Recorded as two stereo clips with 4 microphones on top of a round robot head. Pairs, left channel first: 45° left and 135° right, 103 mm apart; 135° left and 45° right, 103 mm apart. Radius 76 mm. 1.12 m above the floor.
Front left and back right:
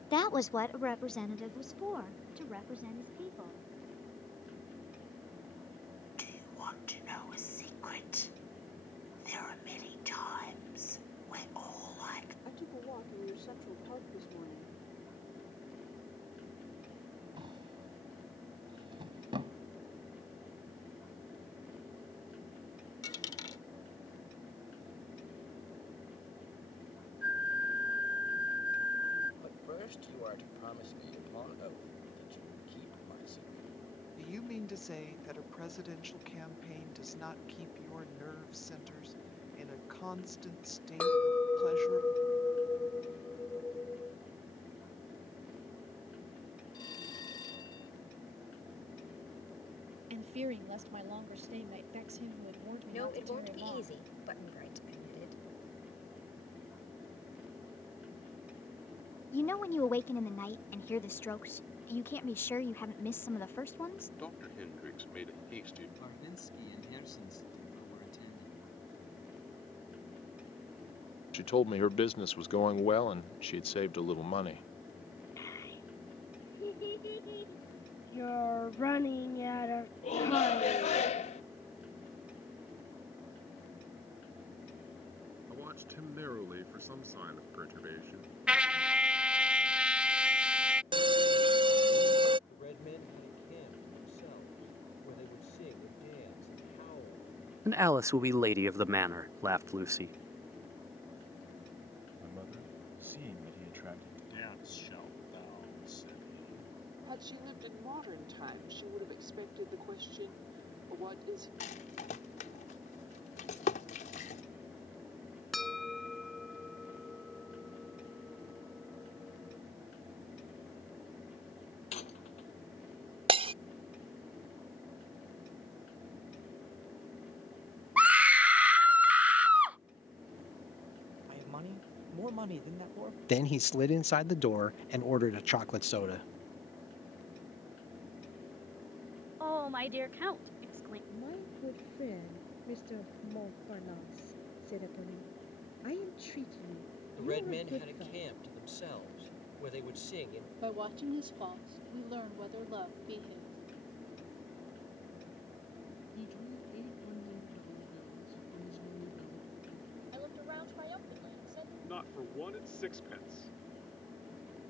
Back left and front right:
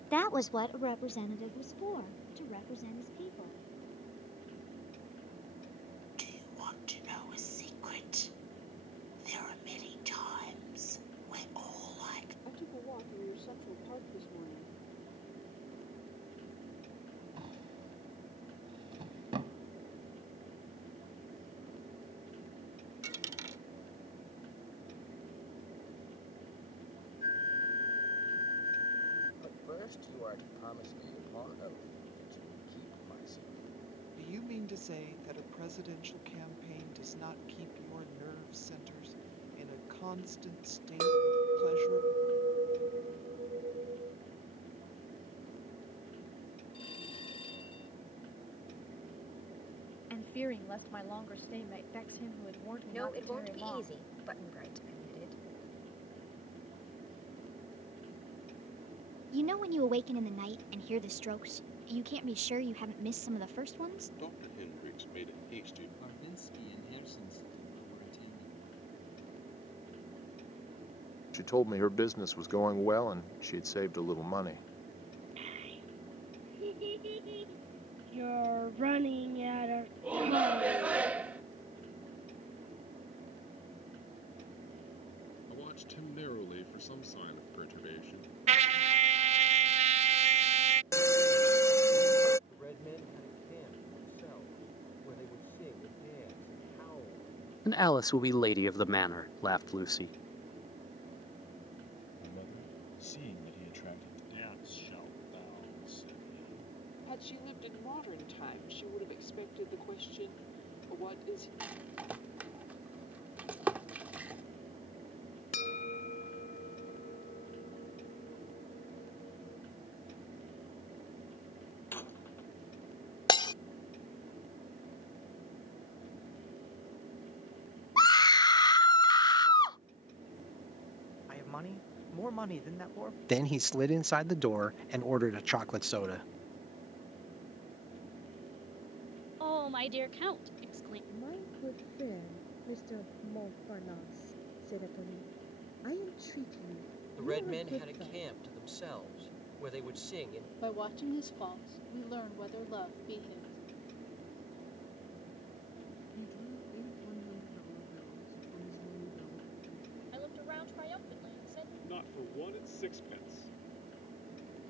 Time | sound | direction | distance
0.1 | a woman speaking | 65° left | ?
6.2 | whispering | 25° right | ?
12.4 | a woman speaking | 95° left | ?
17.4 | a drawer | 90° right | ?
23.0 | a dropped coin | 5° left | ?
27.2 | a flute | 145° left | ?
29.4 | a man speaking | 85° left | ?
34.2 | a woman speaking | 45° right | ?
41.0 | a clink | 35° right | ?
46.7 | a bell | 100° left | ?
50.1 | a woman speaking | 150° right | ?
52.9 | a woman speaking | 55° left | ?
59.3 | a woman speaking | 25° right | ?
64.2 | a man speaking | 120° left | ?
66.0 | a man speaking | 100° left | ?
71.3 | a man speaking | 75° left | ?
75.4 | a child speaking | 20° right | ?
80.0 | a shout | 35° left | ?
85.5 | a man speaking | 155° left | ?
88.5 | a trumpet | 55° right | ?
90.9 | an alarm | 165° right | ?
92.5 | a man speaking | 65° left | ?
97.7 | a man speaking | 175° left | ?
102.2 | a man speaking | 150° left | ?
104.3 | a man speaking | 95° left | ?
107.1 | a woman speaking | 175° left | ?
111.6 | a rattle | 35° left | ?
115.5 | a bell | 130° left | ?
121.9 | a squeak | 65° left | ?
123.3 | breaking glass | 175° right | ?
128.0 | a scream | 155° left | ?
131.3 | a man speaking | 145° right | ?
133.3 | a man speaking | 45° left | ?
139.4 | a woman speaking | 65° right | ?
141.1 | a woman speaking | 80° left | ?
147.2 | a man speaking | 45° left | ?
150.6 | a woman speaking | 175° right | ?
156.2 | a woman speaking | 70° left | ?
160.1 | a woman speaking | 85° right | ?
161.8 | a man speaking | 125° left | ?